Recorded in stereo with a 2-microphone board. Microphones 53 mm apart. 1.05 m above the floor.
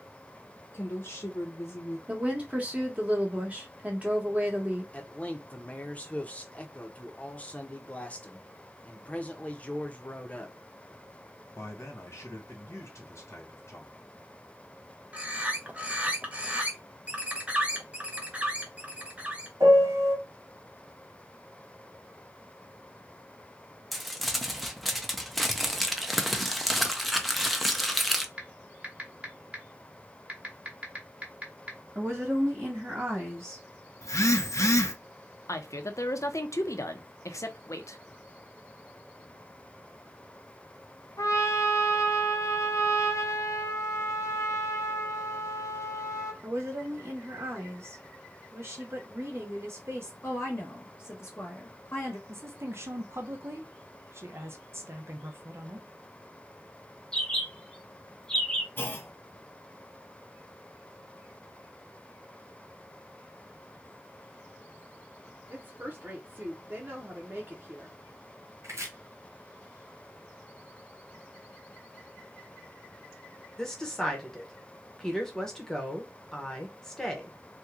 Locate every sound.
0.7 s a woman speaking: 50° left (ahead or behind), 0.8 m
2.1 s a woman speaking: 25° right (ahead or behind), 1.2 m
4.9 s a man speaking: 25° left (ahead or behind), 0.8 m
11.6 s a man speaking: 60° left (ahead or behind), 1.5 m
15.1 s a bird: 25° right (ahead or behind), 0.7 m
19.6 s a piano: 60° right (ahead or behind), 1.6 m
23.9 s crumpling: centre (ahead or behind), 0.5 m
28.4 s typing on a keyboard: 25° right (ahead or behind), 1.1 m
31.9 s a woman speaking: 45° right (ahead or behind), 1.4 m
34.0 s a phone buzzing: 70° left (ahead or behind), 0.6 m
35.5 s a woman speaking: 70° left (ahead or behind), 0.7 m
41.2 s a trumpet: 75° left (ahead or behind), 0.9 m
46.4 s a woman speaking: 50° right (ahead or behind), 1.1 m
50.2 s a woman speaking: 45° left (ahead or behind), 1.1 m
52.3 s a woman speaking: 50° right (ahead or behind), 0.7 m
57.1 s a bird: 10° left (ahead or behind), 0.9 m
58.8 s a clunk: 40° left (ahead or behind), 0.7 m
65.5 s a woman speaking: 35° right (ahead or behind), 0.8 m
68.6 s chopping: 60° right (ahead or behind), 1.5 m
73.6 s a woman speaking: 10° left (ahead or behind), 1.0 m